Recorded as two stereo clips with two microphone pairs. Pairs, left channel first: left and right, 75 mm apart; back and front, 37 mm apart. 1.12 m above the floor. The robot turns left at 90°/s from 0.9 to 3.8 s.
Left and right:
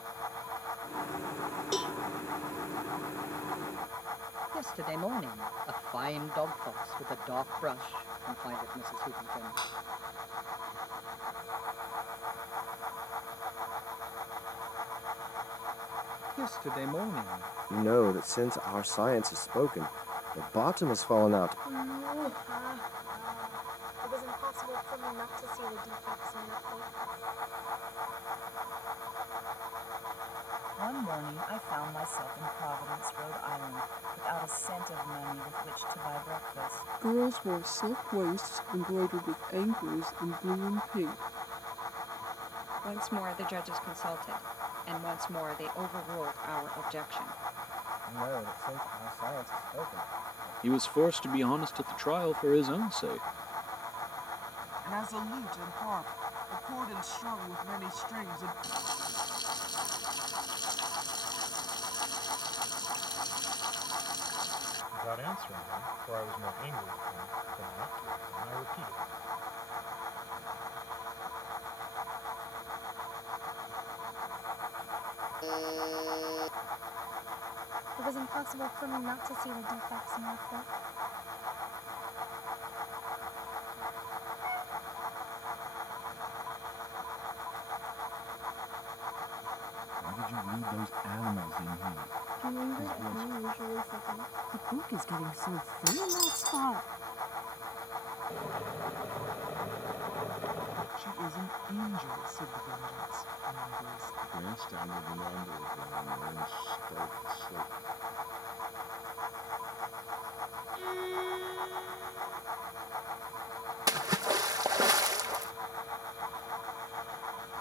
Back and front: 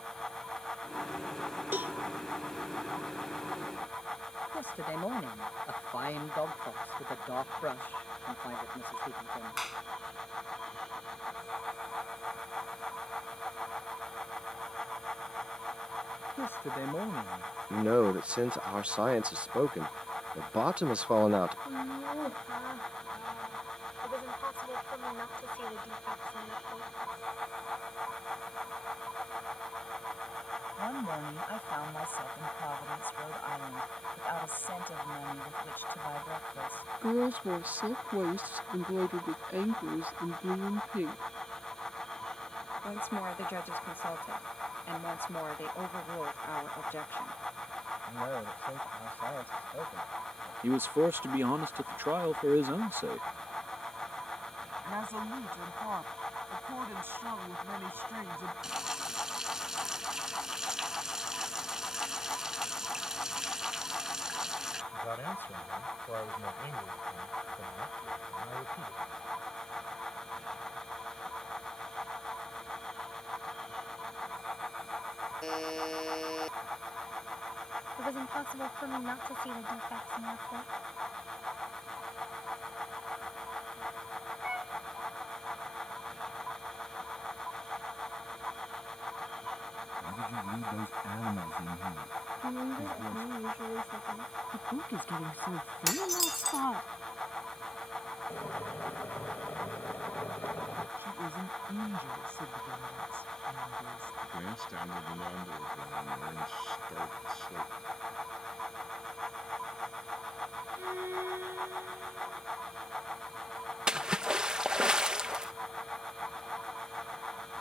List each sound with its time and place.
1.7 s a cowbell: 5° right; by 2.0 s 25° right
4.5 s a man speaking: 160° right
9.6 s a clap: 90° left
16.4 s a man speaking: 175° left
17.7 s a man speaking: 45° left
21.6 s laughter: straight behind
24.0 s a woman speaking: 130° right
30.8 s a woman speaking: 155° left
37.0 s a woman speaking: 40° right
42.8 s a woman speaking: 175° left
48.1 s a man speaking: 140° left
50.6 s a man speaking: 10° left
54.8 s a woman speaking: straight ahead
58.6 s a running tap: 75° left
64.9 s a man speaking: 165° left
75.4 s a buzzer: 105° left
78.0 s a woman speaking: 125° right
84.4 s a flute: 65° right
90.0 s a man speaking: 165° right
92.4 s a woman speaking: 20° left
94.5 s a woman speaking: 145° left
95.9 s dishes clattering: 90° left
98.3 s boiling: 160° left
101.0 s a woman speaking: 10° right
104.2 s a man speaking: 100° left
110.8 s a violin: straight ahead
113.9 s a splash: 65° right